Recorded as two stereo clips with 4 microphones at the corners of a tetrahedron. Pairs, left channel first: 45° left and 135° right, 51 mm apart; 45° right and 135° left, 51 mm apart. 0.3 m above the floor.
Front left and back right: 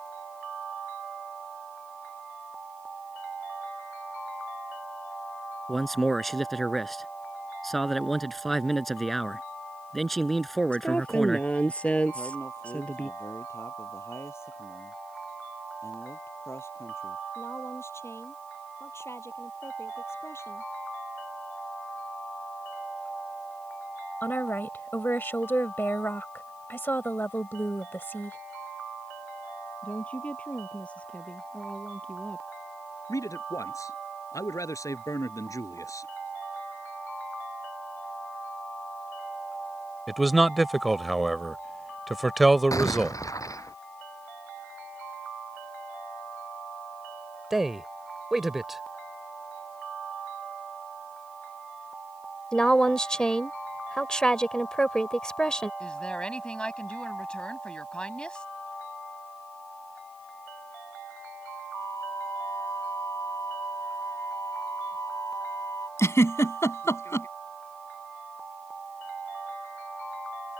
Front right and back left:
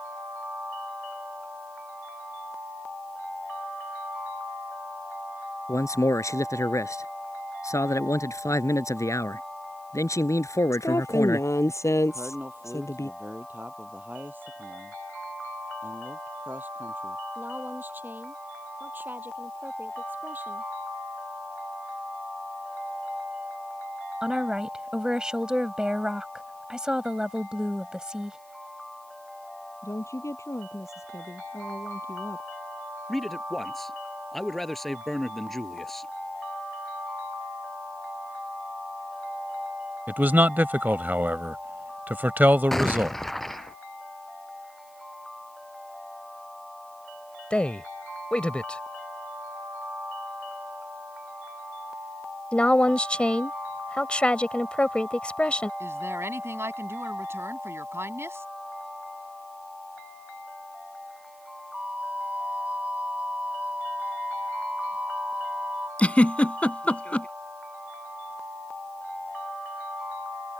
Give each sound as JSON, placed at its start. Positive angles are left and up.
{"t": 5.7, "sound": "a man speaking", "azimuth_deg": -40}
{"t": 10.7, "sound": "a woman speaking", "azimuth_deg": -25}
{"t": 12.1, "sound": "a man speaking", "azimuth_deg": 85}
{"t": 17.4, "sound": "a woman speaking", "azimuth_deg": 85}
{"t": 24.2, "sound": "a woman speaking", "azimuth_deg": 70}
{"t": 29.8, "sound": "a woman speaking", "azimuth_deg": -20}
{"t": 33.1, "sound": "a man speaking", "azimuth_deg": 40}
{"t": 40.1, "sound": "a man speaking", "azimuth_deg": 135}
{"t": 42.7, "sound": "an explosion", "azimuth_deg": 40}
{"t": 47.5, "sound": "a man speaking", "azimuth_deg": -60}
{"t": 52.5, "sound": "a woman speaking", "azimuth_deg": -15}
{"t": 55.8, "sound": "a woman speaking", "azimuth_deg": 115}
{"t": 61.7, "sound": "a flute", "azimuth_deg": 70}
{"t": 66.0, "sound": "a giggle", "azimuth_deg": 20}